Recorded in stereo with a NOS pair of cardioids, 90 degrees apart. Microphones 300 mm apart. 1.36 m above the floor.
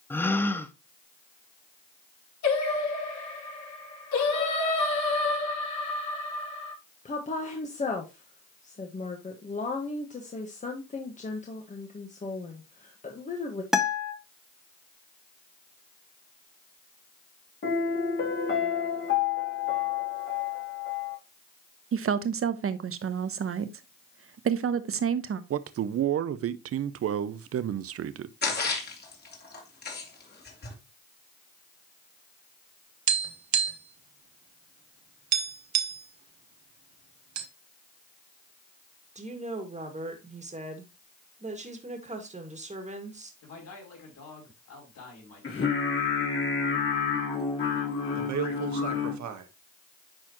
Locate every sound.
0.1 s a gasp: 5° left, 0.7 m
2.4 s singing: 65° left, 5 m
7.0 s a woman speaking: 25° left, 1.6 m
13.7 s a guitar: straight ahead, 1.8 m
17.6 s a piano: 40° left, 2 m
21.9 s a woman speaking: 50° right, 1.0 m
25.5 s a man speaking: 50° right, 0.6 m
28.4 s a splash: 35° left, 3 m
33.1 s tapping: 65° right, 1.2 m
39.1 s a woman speaking: 25° right, 2 m
43.4 s a man speaking: 55° left, 5.5 m
45.4 s singing: 45° left, 4 m
48.1 s a man speaking: 65° right, 1.5 m